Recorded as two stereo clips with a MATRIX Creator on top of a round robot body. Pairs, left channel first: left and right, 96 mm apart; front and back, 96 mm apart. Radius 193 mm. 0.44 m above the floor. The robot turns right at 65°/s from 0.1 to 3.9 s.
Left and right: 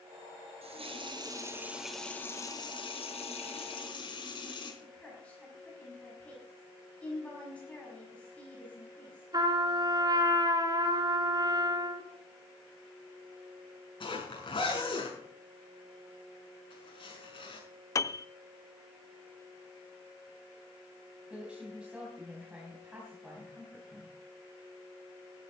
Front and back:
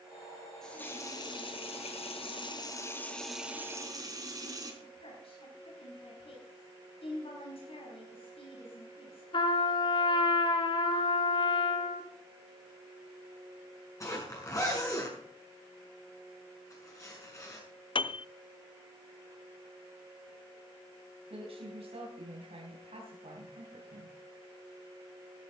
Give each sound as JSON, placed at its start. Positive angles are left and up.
{"t": 0.6, "sound": "a running tap", "azimuth_deg": -85, "distance_m": 4.0}
{"t": 4.8, "sound": "a woman speaking", "azimuth_deg": 15, "distance_m": 5.5}
{"t": 9.3, "sound": "a trumpet", "azimuth_deg": -40, "distance_m": 1.2}
{"t": 14.0, "sound": "a zipper", "azimuth_deg": 55, "distance_m": 6.5}
{"t": 17.9, "sound": "a piano", "azimuth_deg": 30, "distance_m": 0.6}
{"t": 21.3, "sound": "a woman speaking", "azimuth_deg": -170, "distance_m": 3.5}